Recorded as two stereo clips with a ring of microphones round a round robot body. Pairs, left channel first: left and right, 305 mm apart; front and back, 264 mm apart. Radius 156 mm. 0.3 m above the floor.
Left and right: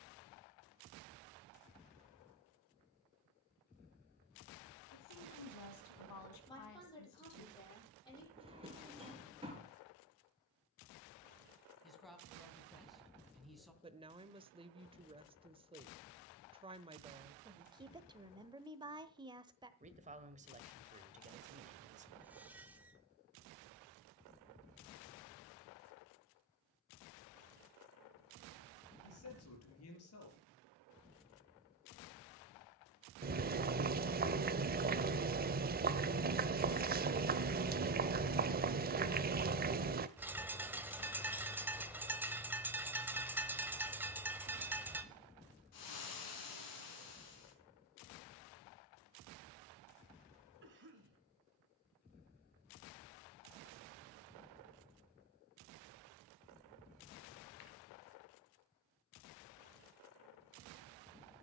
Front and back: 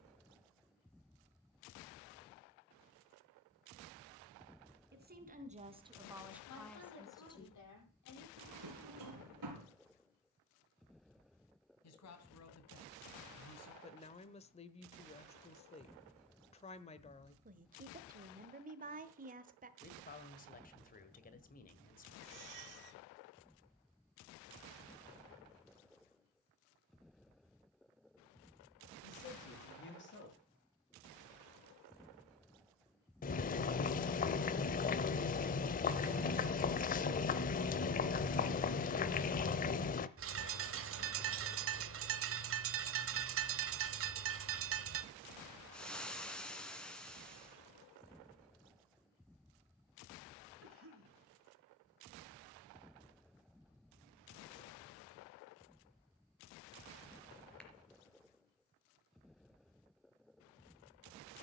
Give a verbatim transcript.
It seemed unjust to abolish pious institutions. He's brought me everything. He said, but now I must leave you to rest and sleep. Try, my darling. Will you keep it to remember me by? He asked back. Read the following selection through to get its meaning and structure. He said so for himself.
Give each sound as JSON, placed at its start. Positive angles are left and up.
{"t": 4.9, "sound": "a woman speaking", "azimuth_deg": 130, "distance_m": 3.5}
{"t": 6.5, "sound": "a woman speaking", "azimuth_deg": 15, "distance_m": 9.5}
{"t": 8.4, "sound": "a drawer", "azimuth_deg": -165, "distance_m": 3.5}
{"t": 11.8, "sound": "a man speaking", "azimuth_deg": 0, "distance_m": 2.5}
{"t": 13.8, "sound": "a woman speaking", "azimuth_deg": -35, "distance_m": 1.0}
{"t": 17.4, "sound": "a woman speaking", "azimuth_deg": -155, "distance_m": 1.1}
{"t": 19.8, "sound": "a man speaking", "azimuth_deg": -40, "distance_m": 1.6}
{"t": 22.2, "sound": "a squeak", "azimuth_deg": -175, "distance_m": 0.6}
{"t": 29.0, "sound": "a man speaking", "azimuth_deg": 45, "distance_m": 6.0}
{"t": 33.2, "sound": "boiling", "azimuth_deg": -45, "distance_m": 0.7}
{"t": 40.2, "sound": "a bird", "azimuth_deg": -170, "distance_m": 1.0}
{"t": 45.7, "sound": "frying", "azimuth_deg": 85, "distance_m": 4.5}
{"t": 50.6, "sound": "a cough", "azimuth_deg": -140, "distance_m": 2.0}
{"t": 57.6, "sound": "a clap", "azimuth_deg": 85, "distance_m": 4.0}